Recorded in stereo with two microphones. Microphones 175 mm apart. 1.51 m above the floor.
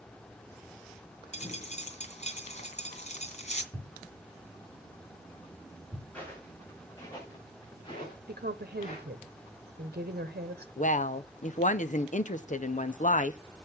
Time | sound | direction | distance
1.3 | a dropped coin | 45° left (ahead or behind) | 2.5 m
3.7 | a thud | 15° left (ahead or behind) | 6 m
6.1 | footsteps | 10° left (ahead or behind) | 5.5 m
8.3 | a woman speaking | 60° right (ahead or behind) | 1.1 m
10.8 | a woman speaking | 45° left (ahead or behind) | 0.8 m